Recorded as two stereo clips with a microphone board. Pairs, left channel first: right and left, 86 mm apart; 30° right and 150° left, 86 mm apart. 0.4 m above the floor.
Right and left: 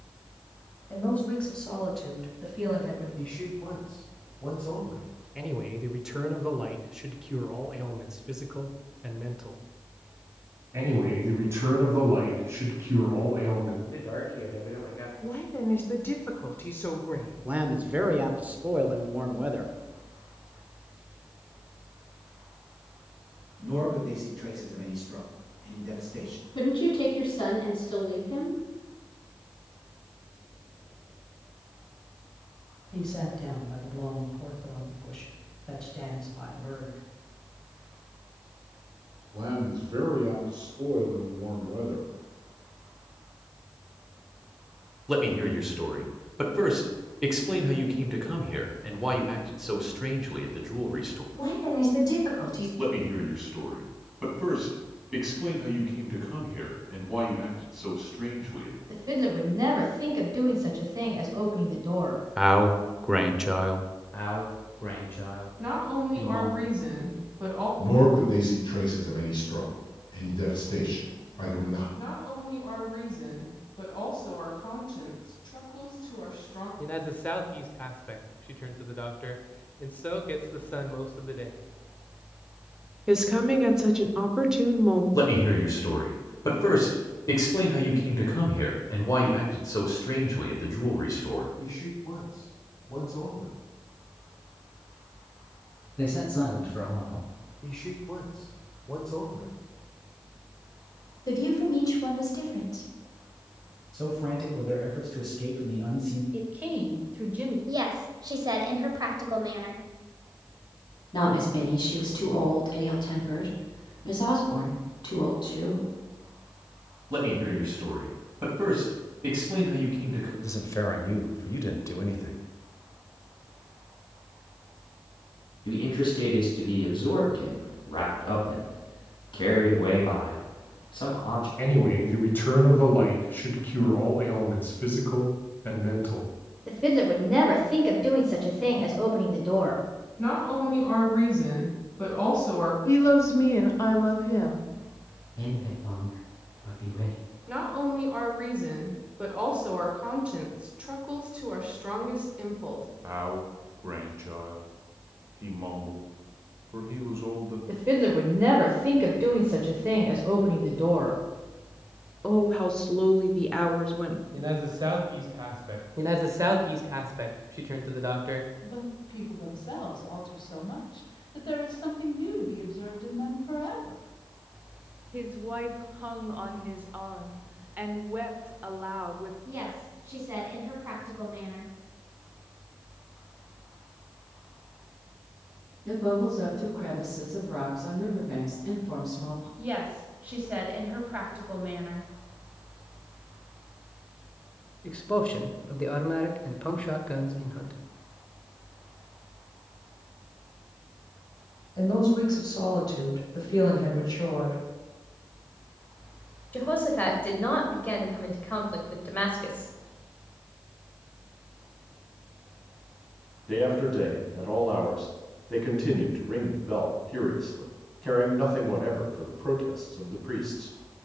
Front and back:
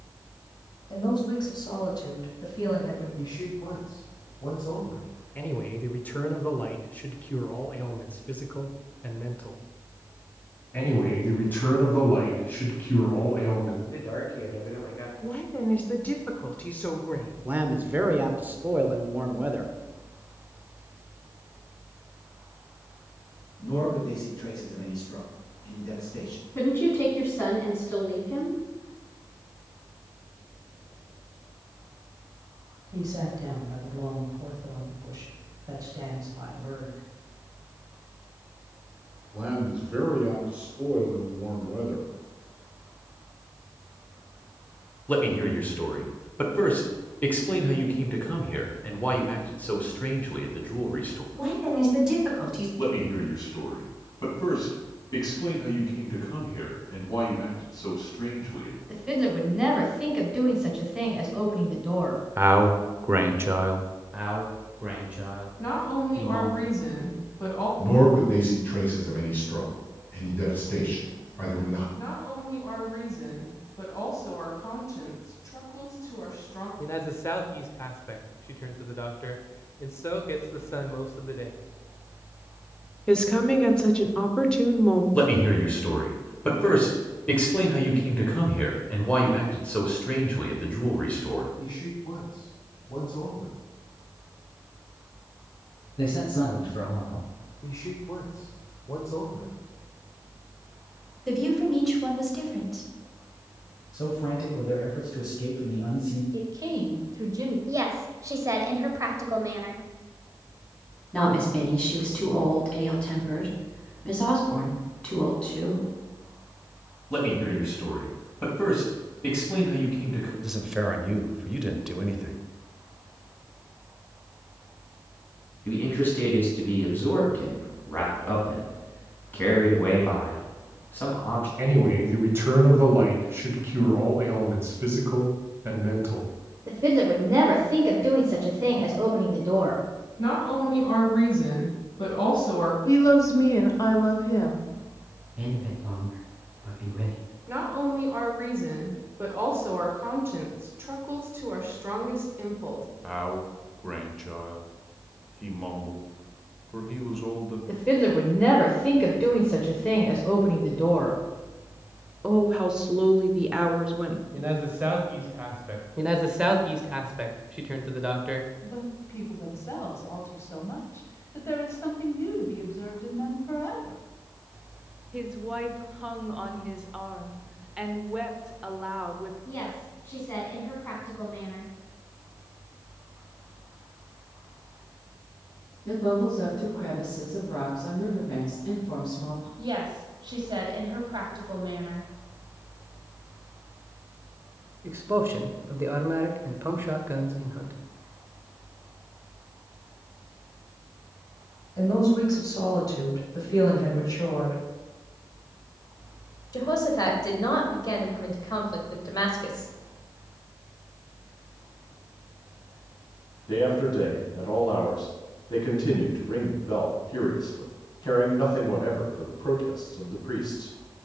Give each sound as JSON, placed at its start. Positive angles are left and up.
{"t": 0.9, "sound": "a woman speaking", "azimuth_deg": -25, "distance_m": 2.0}
{"t": 3.1, "sound": "a man speaking", "azimuth_deg": -15, "distance_m": 1.7}
{"t": 5.3, "sound": "a man speaking", "azimuth_deg": 15, "distance_m": 0.9}
{"t": 10.7, "sound": "a man speaking", "azimuth_deg": 35, "distance_m": 2.0}
{"t": 13.8, "sound": "a man speaking", "azimuth_deg": -60, "distance_m": 1.9}
{"t": 15.2, "sound": "a woman speaking", "azimuth_deg": -70, "distance_m": 0.8}
{"t": 17.4, "sound": "a man speaking", "azimuth_deg": 125, "distance_m": 0.9}
{"t": 23.6, "sound": "a man speaking", "azimuth_deg": 5, "distance_m": 4.0}
{"t": 26.6, "sound": "a woman speaking", "azimuth_deg": -90, "distance_m": 3.0}
{"t": 32.9, "sound": "a man speaking", "azimuth_deg": -170, "distance_m": 2.5}
{"t": 39.3, "sound": "a man speaking", "azimuth_deg": 65, "distance_m": 1.8}
{"t": 45.1, "sound": "a man speaking", "azimuth_deg": 10, "distance_m": 1.4}
{"t": 51.3, "sound": "a woman speaking", "azimuth_deg": -125, "distance_m": 3.5}
{"t": 52.8, "sound": "a man speaking", "azimuth_deg": 5, "distance_m": 3.5}
{"t": 58.9, "sound": "a woman speaking", "azimuth_deg": 70, "distance_m": 2.0}
{"t": 62.4, "sound": "a man speaking", "azimuth_deg": 170, "distance_m": 0.8}
{"t": 64.1, "sound": "a man speaking", "azimuth_deg": -145, "distance_m": 1.3}
{"t": 65.6, "sound": "a woman speaking", "azimuth_deg": 20, "distance_m": 2.5}
{"t": 67.8, "sound": "a man speaking", "azimuth_deg": -95, "distance_m": 3.5}
{"t": 72.0, "sound": "a woman speaking", "azimuth_deg": -75, "distance_m": 3.0}
{"t": 76.8, "sound": "a man speaking", "azimuth_deg": -35, "distance_m": 0.9}
{"t": 83.1, "sound": "a woman speaking", "azimuth_deg": 25, "distance_m": 0.9}
{"t": 85.1, "sound": "a man speaking", "azimuth_deg": -95, "distance_m": 1.5}
{"t": 91.6, "sound": "a man speaking", "azimuth_deg": -45, "distance_m": 3.0}
{"t": 96.0, "sound": "a man speaking", "azimuth_deg": -20, "distance_m": 3.5}
{"t": 97.6, "sound": "a man speaking", "azimuth_deg": -10, "distance_m": 1.1}
{"t": 101.3, "sound": "a woman speaking", "azimuth_deg": -120, "distance_m": 2.0}
{"t": 103.9, "sound": "a man speaking", "azimuth_deg": -5, "distance_m": 2.0}
{"t": 106.3, "sound": "a woman speaking", "azimuth_deg": 155, "distance_m": 1.7}
{"t": 107.7, "sound": "a woman speaking", "azimuth_deg": 110, "distance_m": 1.4}
{"t": 111.1, "sound": "a woman speaking", "azimuth_deg": -105, "distance_m": 3.0}
{"t": 117.1, "sound": "a man speaking", "azimuth_deg": 30, "distance_m": 2.0}
{"t": 120.4, "sound": "a man speaking", "azimuth_deg": -125, "distance_m": 1.2}
{"t": 125.7, "sound": "a man speaking", "azimuth_deg": -95, "distance_m": 3.0}
{"t": 131.6, "sound": "a man speaking", "azimuth_deg": -155, "distance_m": 2.0}
{"t": 136.7, "sound": "a woman speaking", "azimuth_deg": 175, "distance_m": 1.3}
{"t": 140.2, "sound": "a woman speaking", "azimuth_deg": -15, "distance_m": 4.5}
{"t": 142.8, "sound": "a woman speaking", "azimuth_deg": -50, "distance_m": 1.2}
{"t": 145.4, "sound": "a man speaking", "azimuth_deg": -135, "distance_m": 3.0}
{"t": 147.5, "sound": "a woman speaking", "azimuth_deg": 145, "distance_m": 1.5}
{"t": 153.0, "sound": "a man speaking", "azimuth_deg": 55, "distance_m": 1.5}
{"t": 157.7, "sound": "a woman speaking", "azimuth_deg": 40, "distance_m": 1.2}
{"t": 162.2, "sound": "a woman speaking", "azimuth_deg": -150, "distance_m": 0.7}
{"t": 164.3, "sound": "a man speaking", "azimuth_deg": 85, "distance_m": 1.7}
{"t": 166.0, "sound": "a man speaking", "azimuth_deg": 75, "distance_m": 1.2}
{"t": 168.6, "sound": "a woman speaking", "azimuth_deg": -85, "distance_m": 1.7}
{"t": 175.1, "sound": "a woman speaking", "azimuth_deg": 85, "distance_m": 0.8}
{"t": 179.4, "sound": "a woman speaking", "azimuth_deg": 30, "distance_m": 3.5}
{"t": 185.8, "sound": "a woman speaking", "azimuth_deg": -5, "distance_m": 3.5}
{"t": 189.6, "sound": "a woman speaking", "azimuth_deg": 160, "distance_m": 2.0}
{"t": 194.8, "sound": "a man speaking", "azimuth_deg": -160, "distance_m": 1.1}
{"t": 201.8, "sound": "a woman speaking", "azimuth_deg": -60, "distance_m": 2.5}
{"t": 206.5, "sound": "a woman speaking", "azimuth_deg": -25, "distance_m": 1.7}
{"t": 213.5, "sound": "a man speaking", "azimuth_deg": -5, "distance_m": 3.0}